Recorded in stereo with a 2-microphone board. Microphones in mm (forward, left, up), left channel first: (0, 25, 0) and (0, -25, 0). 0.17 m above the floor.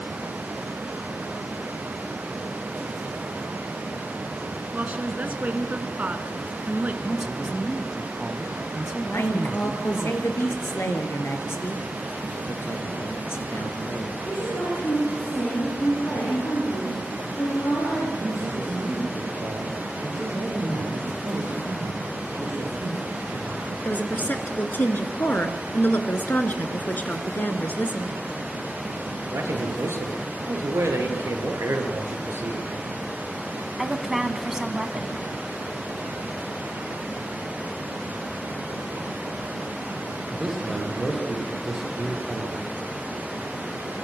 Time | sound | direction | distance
4.7 | a woman speaking | 30° right (ahead or behind) | 2.0 m
7.0 | a man speaking | 10° right (ahead or behind) | 1.5 m
9.1 | a man speaking | 55° left (ahead or behind) | 2.5 m
14.2 | a woman speaking | 65° left (ahead or behind) | 9 m
18.2 | a man speaking | 35° right (ahead or behind) | 6.5 m
23.9 | a woman speaking | 35° left (ahead or behind) | 1.9 m
29.3 | a man speaking | 60° right (ahead or behind) | 3.5 m
33.8 | a woman speaking | 10° right (ahead or behind) | 1.6 m
40.3 | a man speaking | 5° right (ahead or behind) | 5.5 m